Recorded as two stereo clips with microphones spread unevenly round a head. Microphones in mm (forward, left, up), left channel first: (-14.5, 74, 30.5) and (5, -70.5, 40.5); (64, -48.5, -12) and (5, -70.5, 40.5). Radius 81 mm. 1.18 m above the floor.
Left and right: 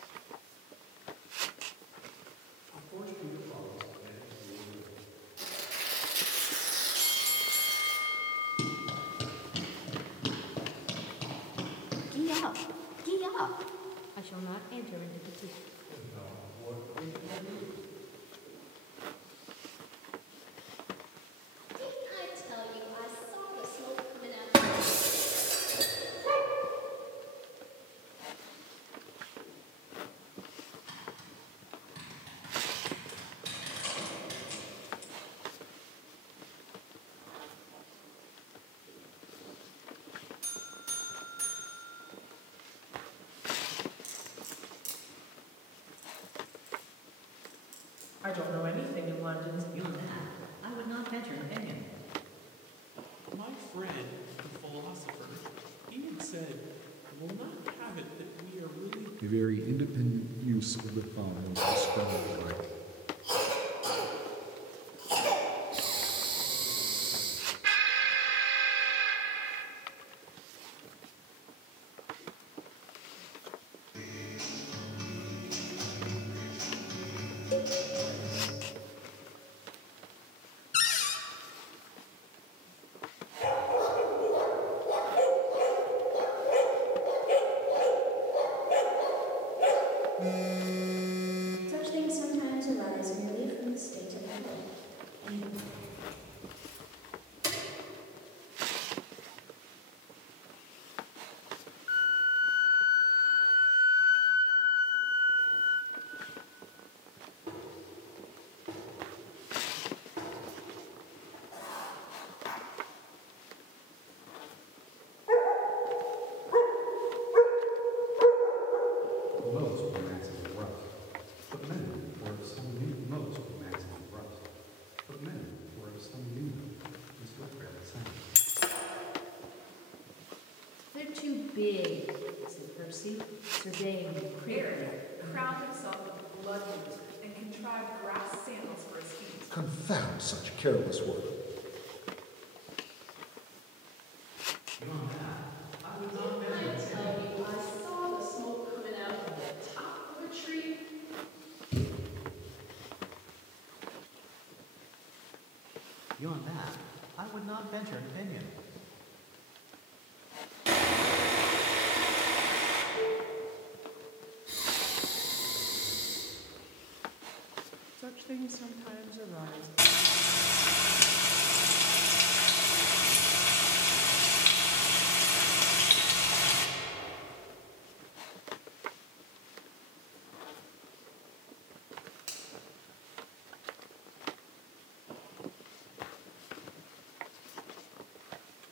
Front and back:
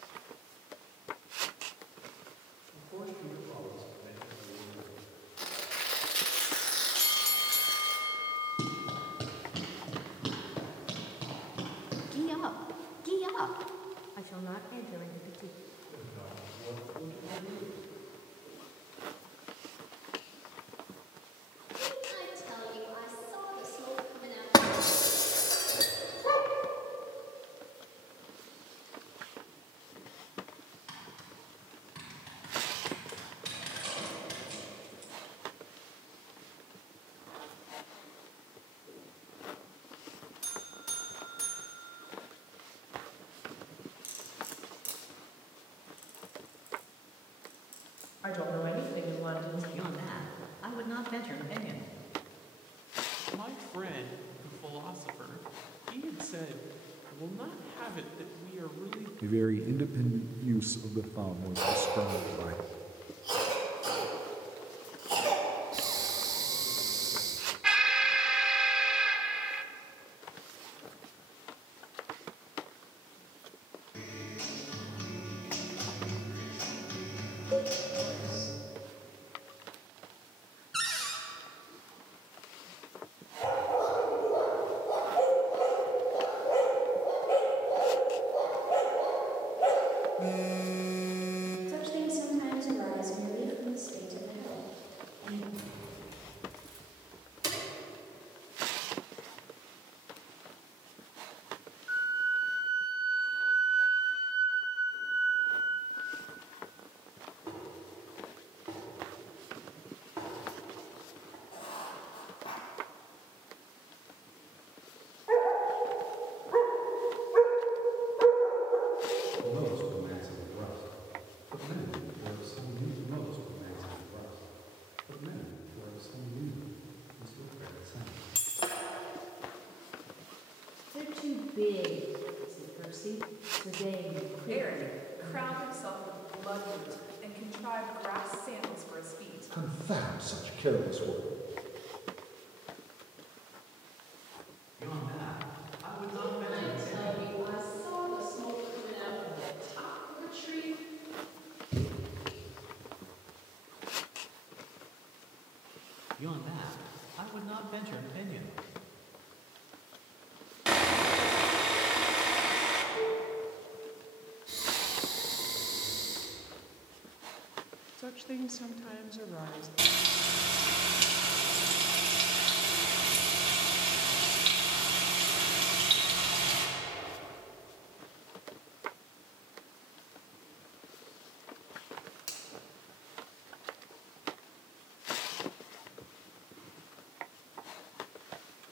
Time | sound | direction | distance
2.7 | a man speaking | 140° right | 2.5 m
5.4 | tearing paper | 45° right | 1.5 m
7.0 | a bell | 30° right | 0.8 m
8.6 | running footsteps | 120° left | 1.6 m
12.1 | a woman speaking | 20° left | 0.7 m
14.2 | a woman speaking | 45° left | 0.5 m
15.9 | a man speaking | 140° right | 3.5 m
21.8 | a woman speaking | 125° right | 2.5 m
24.5 | breaking glass | 35° right | 0.8 m
30.9 | tapping | 55° right | 3.5 m
33.5 | a rattle | straight behind | 2 m
40.4 | a buzzer | 55° right | 3 m
44.0 | cutlery clinking | 120° right | 1.2 m
48.2 | a woman speaking | 10° right | 1.9 m
49.7 | a man speaking | 45° right | 1.8 m
53.3 | a man speaking | 60° right | 1.0 m
59.2 | a man speaking | 95° right | 0.5 m
61.5 | a cough | 140° right | 3 m
65.7 | breathing | 140° right | 0.6 m
67.6 | an alarm | 85° right | 0.5 m
73.9 | a guitar | 20° right | 1.8 m
77.5 | a cowbell | 100° left | 0.9 m
80.7 | a cupboard door | 80° left | 0.5 m
83.4 | a dog barking | 125° left | 1.2 m
90.2 | a phone buzzing | 10° right | 1.3 m
91.7 | a woman speaking | 140° right | 3.5 m
95.5 | keys jangling | 150° right | 1.6 m
101.9 | a flute | 90° left | 0.5 m
107.5 | dishes clattering | 125° right | 1.9 m
111.5 | writing | 40° left | 1.1 m
115.3 | a dog barking | 155° left | 1.1 m
119.4 | a man speaking | 155° right | 3 m
123.0 | a man speaking | 165° right | 2 m
128.3 | breaking glass | 100° left | 0.5 m
130.9 | a woman speaking | 115° left | 0.8 m
134.5 | a woman speaking | 65° right | 3 m
139.5 | a man speaking | 160° left | 0.7 m
144.8 | a man speaking | 60° right | 3 m
146.1 | a woman speaking | 160° right | 3.5 m
151.7 | a thud | 145° left | 1.6 m
156.2 | a man speaking | 150° right | 0.7 m
160.7 | sawing | 120° right | 0.9 m
162.9 | a piano | 80° left | 0.6 m
164.5 | breathing | 160° right | 1.7 m
168.0 | a woman speaking | 5° right | 0.5 m
169.8 | frying | 165° left | 0.8 m
182.3 | a finger snap | 15° right | 2 m